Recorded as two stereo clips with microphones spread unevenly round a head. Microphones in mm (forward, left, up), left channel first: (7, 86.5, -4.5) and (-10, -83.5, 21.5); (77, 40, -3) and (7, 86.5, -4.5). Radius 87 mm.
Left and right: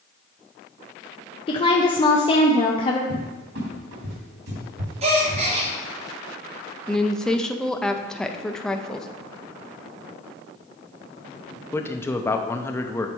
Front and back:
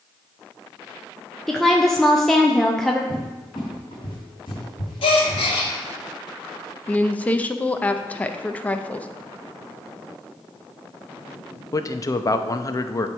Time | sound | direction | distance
1.5 | a woman speaking | 50° left | 0.7 m
3.1 | a cupboard door | 90° right | 3.5 m
5.0 | a gasp | 40° right | 1.3 m
6.9 | a woman speaking | 20° left | 0.5 m
11.7 | a man speaking | 10° left | 0.7 m